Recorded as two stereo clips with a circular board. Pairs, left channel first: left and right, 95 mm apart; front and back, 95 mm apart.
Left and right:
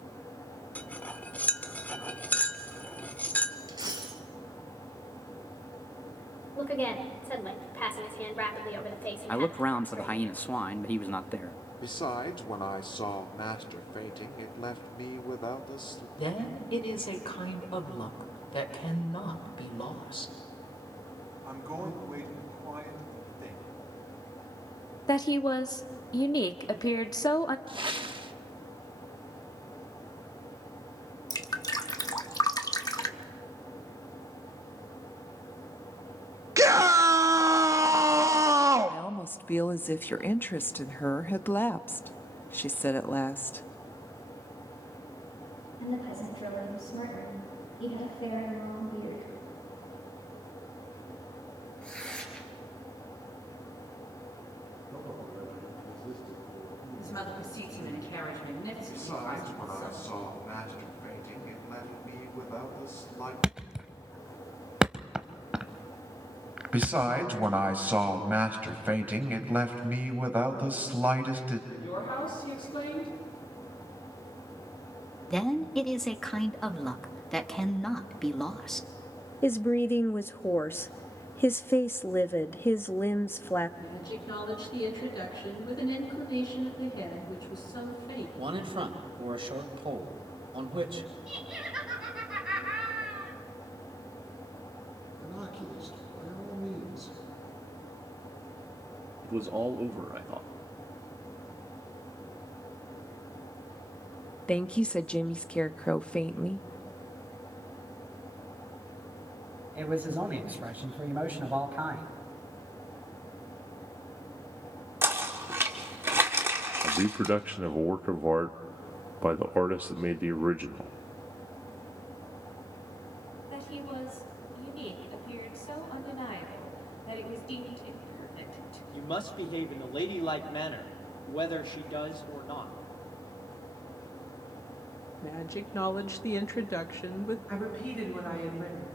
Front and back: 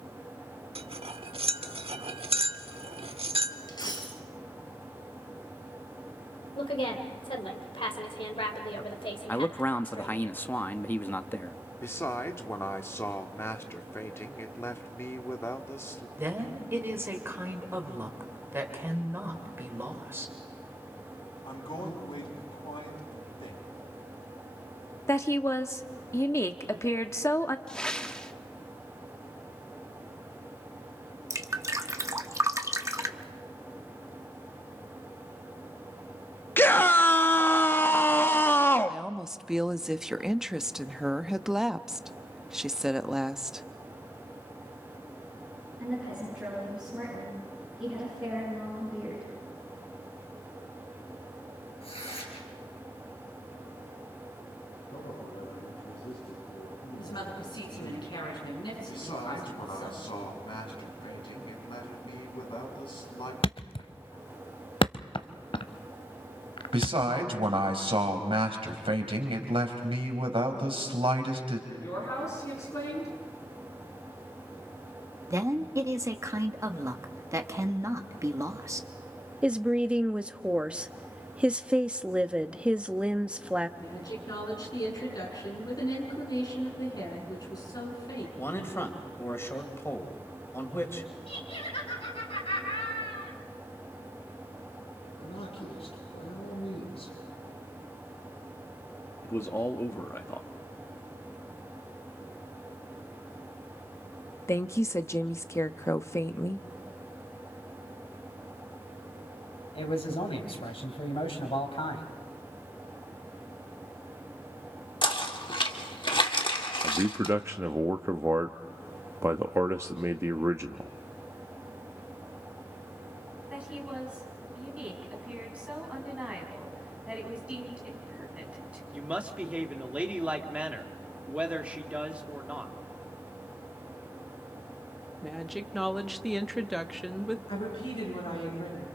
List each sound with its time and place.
0.8 s cutlery clinking: 165° left, 0.9 m
3.7 s a dropped coin: 45° right, 2 m
6.5 s a woman speaking: 20° left, 2.5 m
9.3 s a man speaking: 40° left, 0.5 m
11.8 s a man speaking: 60° left, 1.2 m
16.2 s a woman speaking: 115° left, 2.5 m
21.4 s a man speaking: 25° right, 5 m
25.1 s a woman speaking: 55° left, 1.0 m
27.7 s a whoosh: 80° right, 1.0 m
31.3 s dripping: 130° left, 1.0 m
36.6 s a scream: 55° right, 0.6 m
38.9 s a woman speaking: 105° left, 0.5 m
45.8 s a woman speaking: 100° left, 9.5 m
51.8 s tearing paper: 10° left, 4.5 m
54.9 s a man speaking: 10° left, 7 m
57.0 s a woman speaking: 35° left, 9 m
58.9 s a man speaking: 25° left, 6.5 m
63.4 s a thud: 10° right, 0.8 m
66.7 s a man speaking: 160° right, 4 m
71.7 s a woman speaking: 55° left, 8 m
75.3 s a woman speaking: 170° left, 1.0 m
79.4 s a woman speaking: 115° left, 0.6 m
83.8 s a woman speaking: 45° left, 7.5 m
88.4 s a man speaking: 65° right, 2.5 m
91.3 s laughter: 5° right, 5.5 m
95.2 s a man speaking: straight ahead, 9 m
99.2 s a man speaking: 45° right, 0.9 m
104.5 s a woman speaking: 25° left, 0.6 m
109.8 s a man speaking: 15° right, 3.5 m
115.0 s knocking: 25° right, 1.4 m
116.8 s a man speaking: 150° right, 0.5 m
123.5 s a woman speaking: 100° left, 5.5 m
128.9 s a woman speaking: 105° left, 1.7 m
135.2 s a woman speaking: 90° left, 0.8 m
137.5 s a woman speaking: 15° left, 8.5 m